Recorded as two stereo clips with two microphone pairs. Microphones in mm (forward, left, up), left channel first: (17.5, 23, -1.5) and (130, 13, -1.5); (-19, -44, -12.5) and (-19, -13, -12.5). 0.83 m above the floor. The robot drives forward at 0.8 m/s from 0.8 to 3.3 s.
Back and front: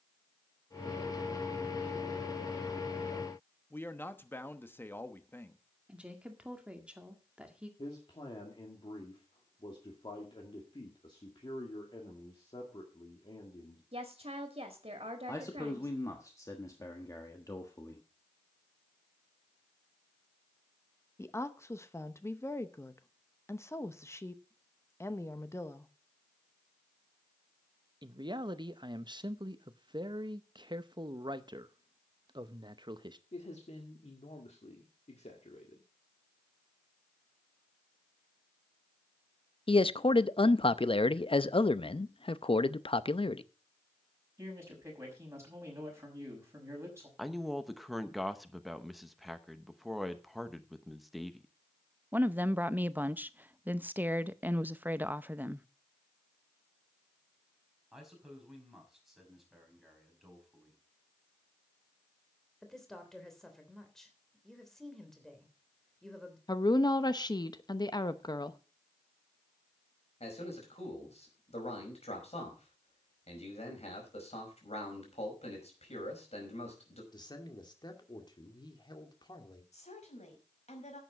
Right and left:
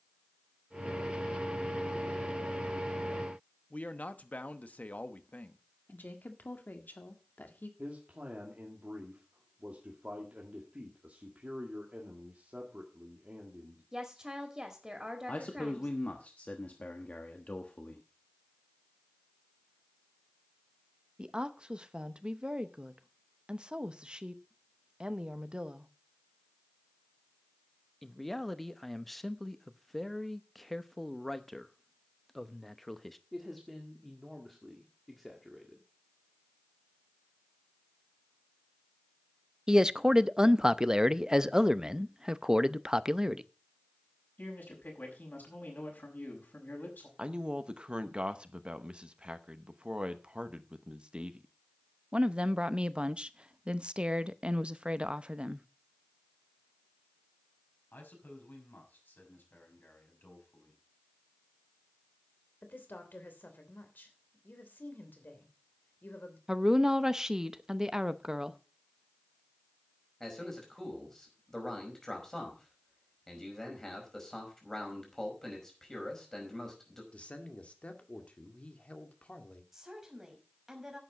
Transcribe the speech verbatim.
We are not bound to say all we think. And Jacob told Rachel that he His plan, in brief, was to fight and defeat a superior enemy separately and in... Yes, child, yes, there are darker I suppose crimes. We must, said Miss Berengaria dolefully. The ox was found to be very good, and so was the sheep and the armadillo. In reality, I am simply a very careful writer of natural history. It has been enormously exaggerated. He has courted unpopularity as other men have courted popularity. You, Mister Pickwick, he must only know it from you, from your lips. I knew all the current gossip about Missus Packard before I had parted with Miss Davies. One of them brought me a bunch, then stared and was afraid to offer them. I suppose we must, said Miss Berengaria dolefully. But this doctor has suffered much. You have seen him today. You have ob- Harun al-Rashid and the Arab girl. As soon as it cools, the rind drops off, and you then have the soft round pulp in its purest and most... De- Descending a step or two, he held parley. Certainly, and then...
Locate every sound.
3.7 s a man speaking: 115° right, 1.0 m
5.9 s a woman speaking: 80° right, 2 m
7.8 s a man speaking: 135° left, 2.5 m
13.9 s a woman speaking: 20° left, 2 m
15.3 s a man speaking: 125° right, 1.2 m
21.2 s a woman speaking: 120° left, 0.9 m
28.0 s a man speaking: 5° right, 0.8 m
33.3 s a man speaking: 175° right, 1.7 m
39.7 s a man speaking: 155° left, 0.5 m
44.4 s a man speaking: 70° right, 5.5 m
47.2 s a man speaking: 75° left, 0.9 m
52.1 s a woman speaking: 55° left, 0.6 m
57.9 s a man speaking: 90° right, 5 m
62.6 s a woman speaking: 95° right, 3 m
66.5 s a woman speaking: 150° left, 0.8 m
70.2 s a man speaking: 165° right, 5 m
77.1 s a man speaking: 135° right, 2.0 m
79.7 s a woman speaking: 170° left, 4.5 m